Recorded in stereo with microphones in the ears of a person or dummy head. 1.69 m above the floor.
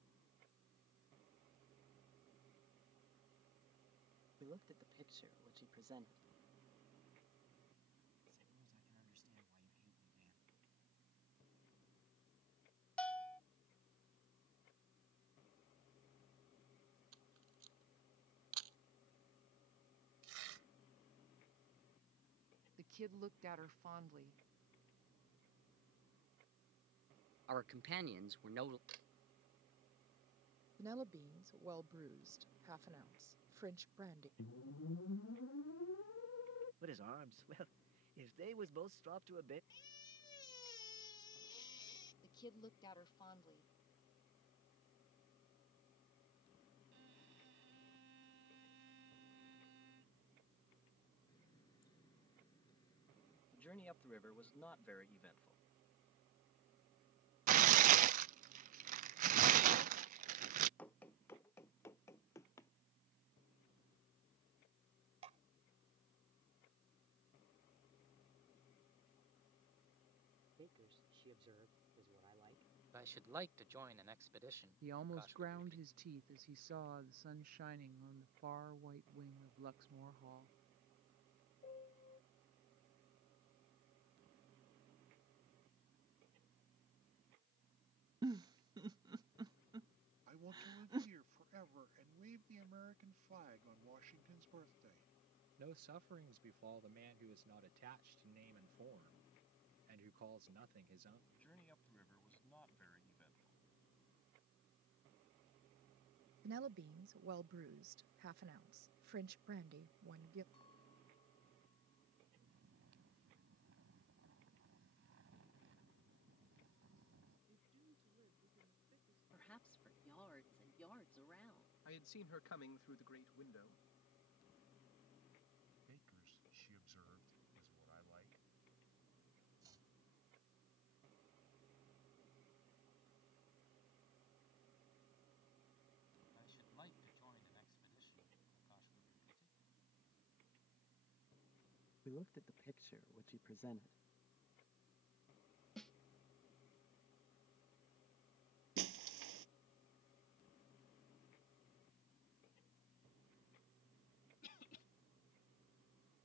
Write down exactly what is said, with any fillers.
We looked at the picture which he presented. Suppose I can understand why you hate me, Dan. The kid looked at her fondly. Our companions were no... Vanilla beans, well bruised, half an ounce. French brandy. But his arms, well, if they was both strapped to a bed... The kid looked at her fondly. The journey up the river was not very eventful. Bakers, she observed, is what I like. I should like to join an expedition. He almost Gosh, ground his teeth as he saw the sun shining on the far white wing of Luxmore Hall. I want to live here forever and wave the American flag on Washington's birthday. No sufferings befall the man who is not attached to name and form, and who calls nothing his own. The journey up the river was not very eventful. Vanilla beans, well bruised, half an ounce. French brandy, one gill. Perhaps for yards and yards around. I had seen her coming through the great window. Bakers, she observed, is what I like. I should like to join an expedition. Gosh, would you pity? We looked at the picture which he presented.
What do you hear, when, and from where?
4.4 s a man speaking: 25° right (ahead or behind)
8.3 s a man speaking: 45° right (ahead or behind)
13.0 s a bell: 5° left (ahead or behind)
17.1 s a camera shutter: 80° right
20.2 s tearing paper: 75° right (ahead or behind)
22.8 s a woman speaking: 45° right (ahead or behind)
27.5 s a man speaking: 60° right (ahead or behind)
28.9 s a camera shutter: 55° right (ahead or behind)
30.8 s a woman speaking: 20° right (ahead or behind)
34.4 s a whoosh: 80° left
36.8 s a man speaking: 40° right (ahead or behind)
39.7 s a squeak: 25° left (ahead or behind)
42.2 s a woman speaking: 25° left (ahead or behind)
46.9 s a violin: 70° right (ahead or behind)
51.3 s a running tap: 20° left (ahead or behind)
53.5 s a man speaking: 5° left (ahead or behind)
57.5 s tearing paper: 45° right (ahead or behind)
60.8 s running footsteps: 10° left (ahead or behind); by 62.7 s 15° left (ahead or behind)
65.2 s dripping: 35° right (ahead or behind)
70.6 s a man speaking: 25° right (ahead or behind)
72.9 s a man speaking: 20° right (ahead or behind)
74.8 s a woman speaking: 55° right (ahead or behind)
81.6 s a piano: 40° left (ahead or behind)
88.2 s a giggle: 25° right (ahead or behind)
90.3 s a man speaking: 45° right (ahead or behind)
95.6 s a man speaking: 55° right (ahead or behind)
101.3 s a man speaking: 5° left (ahead or behind)
106.4 s a woman speaking: 60° right (ahead or behind)
110.5 s a clink: 30° left (ahead or behind)
112.3 s snoring: 70° right (ahead or behind)
117.5 s a woman speaking: 35° right (ahead or behind)
119.3 s a woman speaking: 10° left (ahead or behind)
121.8 s a man speaking: 80° left
125.9 s a man speaking: 85° right
129.6 s chopping: 20° right (ahead or behind)
136.3 s a man speaking: 25° left (ahead or behind)
142.1 s a man speaking: 10° left (ahead or behind)
145.8 s a snare drum: 5° left (ahead or behind)
148.8 s breaking glass: 75° right (ahead or behind)
154.4 s a cough: 50° left (ahead or behind)